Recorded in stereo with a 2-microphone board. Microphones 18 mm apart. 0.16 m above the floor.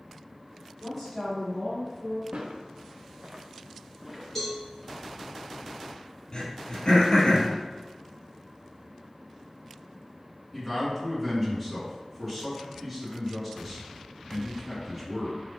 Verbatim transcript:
Wat staan we morgen voor? He vowed to avenge himself for such a piece of injustice, and he kept his word.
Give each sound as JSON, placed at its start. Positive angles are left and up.
{"t": 0.8, "sound": "a woman speaking", "side_deg": 10, "distance_m": 1.5}
{"t": 2.3, "sound": "footsteps", "side_deg": -80, "distance_m": 1.1}
{"t": 4.3, "sound": "a cowbell", "side_deg": 15, "distance_m": 1.7}
{"t": 6.3, "sound": "throat clearing", "side_deg": 50, "distance_m": 1.4}
{"t": 10.5, "sound": "a man speaking", "side_deg": 5, "distance_m": 1.9}